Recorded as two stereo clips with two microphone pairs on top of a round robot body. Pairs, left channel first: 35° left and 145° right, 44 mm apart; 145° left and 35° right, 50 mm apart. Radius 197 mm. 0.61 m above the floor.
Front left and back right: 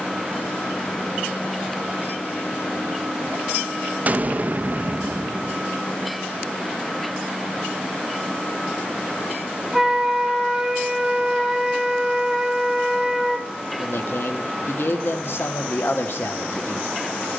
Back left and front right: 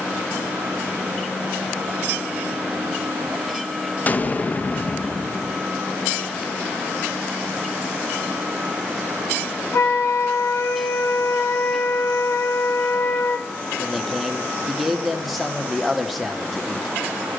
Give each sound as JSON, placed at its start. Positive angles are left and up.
{"t": 4.1, "sound": "an explosion", "azimuth_deg": 175, "distance_m": 1.0}
{"t": 9.7, "sound": "a flute", "azimuth_deg": 130, "distance_m": 1.0}
{"t": 13.8, "sound": "a man speaking", "azimuth_deg": 55, "distance_m": 1.3}